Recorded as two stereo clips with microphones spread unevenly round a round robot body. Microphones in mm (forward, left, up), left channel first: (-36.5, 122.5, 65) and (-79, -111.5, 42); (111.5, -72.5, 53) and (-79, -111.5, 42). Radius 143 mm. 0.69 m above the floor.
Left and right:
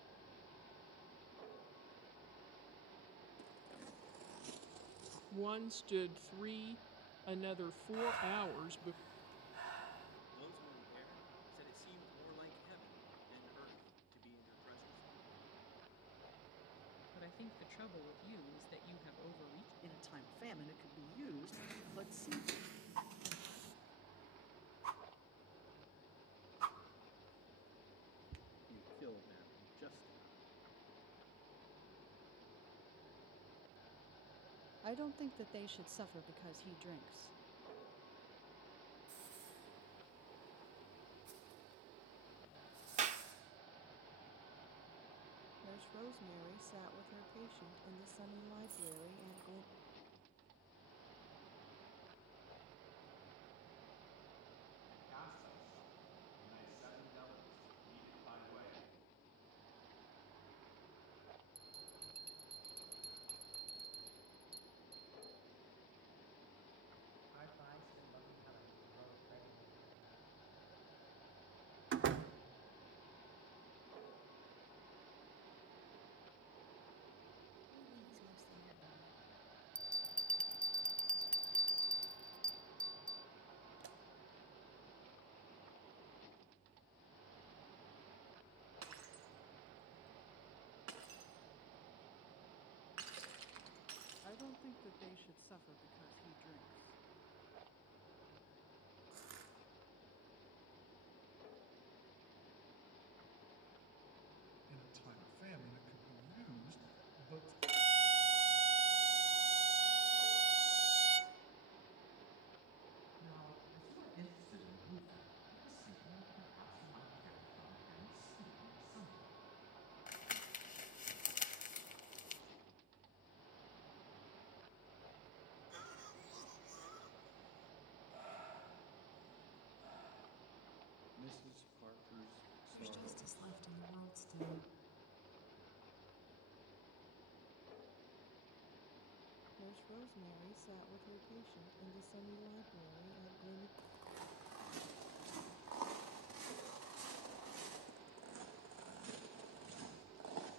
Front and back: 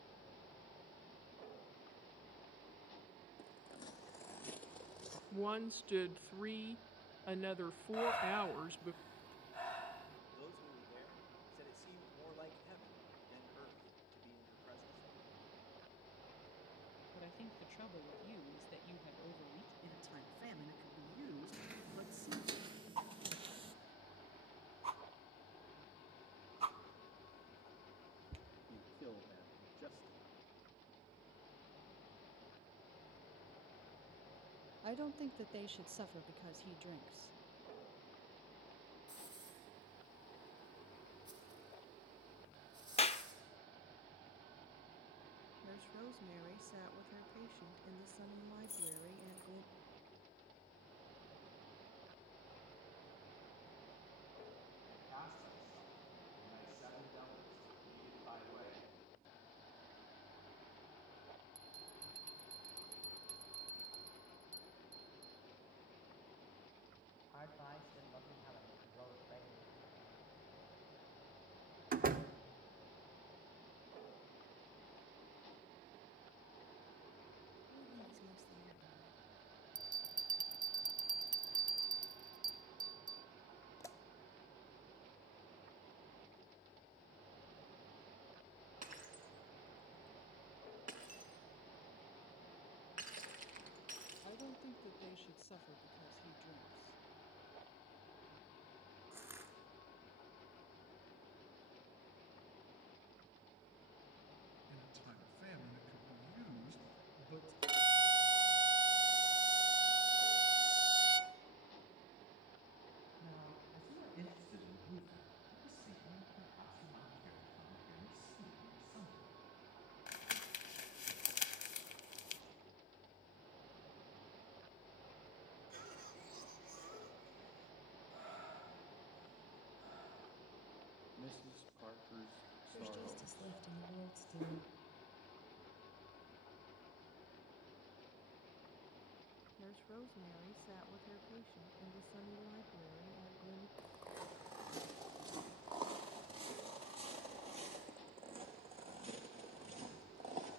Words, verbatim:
One stood three, another four hours before. Those who were there said it seemed more like heaven than earth to be in your presence. But I think the trouble with you is that you have overreached. In a time of famine, it could be used. Let's see. You killed them just. I don't think that they should suffer because he drinks. Nurse Rosemary sat with her patient in the sunny library and go- Cast us, and thy seven devils lead thy way. Hard by stood loving Helen, rose begging. It's mostly here. I don't think that they should suffer because he drinks. In a time of famine, it could be used, but... Now, if you are interested in moving, I was thinking perhaps you might care to come and see something. Missus Parker's sorrow. There's justice left in the world still. Nurse Rosemary sat with her patient in the sunny library at Glen.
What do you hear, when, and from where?
3.4 s footsteps: 70° left, 0.8 m; by 5.2 s 75° right, 2 m
5.3 s a woman speaking: 100° right, 0.6 m
7.9 s breathing: 70° right, 2 m
10.3 s a man speaking: 85° left, 1.7 m
17.1 s a woman speaking: 55° left, 0.7 m
19.8 s a man speaking: 170° left, 1.9 m
21.5 s footsteps: 95° left, 0.6 m; by 23.7 s 110° right, 1.4 m
23.0 s a whoosh: 115° right, 1.0 m
28.7 s a man speaking: 80° left, 0.9 m
34.8 s a woman speaking: 140° right, 0.6 m
39.1 s a hiss: 100° right, 8 m
43.0 s a clap: 45° right, 1.0 m
45.6 s a woman speaking: 155° right, 1.1 m
48.6 s keys jangling: 45° right, 0.7 m
54.9 s a man speaking: 95° right, 5 m
61.5 s a bell: 165° right, 3 m
67.3 s a man speaking: 70° right, 3 m
71.9 s a door slam: 130° right, 1.4 m
77.7 s a woman speaking: 145° right, 4.5 m
79.8 s a bell: 175° left, 0.6 m
83.8 s a pop: 60° right, 0.9 m
88.8 s breaking glass: 125° right, 4 m
94.2 s a woman speaking: 5° right, 1.0 m
99.1 s crushing: 90° right, 3 m
104.7 s a man speaking: 150° right, 5 m
107.6 s a violin: 130° right, 0.7 m
113.2 s a man speaking: 130° right, 5.5 m
120.1 s crumpling: 35° left, 1.3 m
125.7 s a cough: 130° right, 3 m
128.1 s breathing: 155° right, 10 m
131.2 s a man speaking: 90° right, 1.2 m
132.7 s a woman speaking: 75° left, 2 m
134.4 s a whoosh: 160° right, 3 m
139.6 s a woman speaking: 90° left, 0.6 m
143.8 s footsteps: 85° right, 5 m; by 147.8 s 115° right, 8.5 m
147.9 s footsteps: 105° right, 3.5 m; by 150.5 s 115° right, 6 m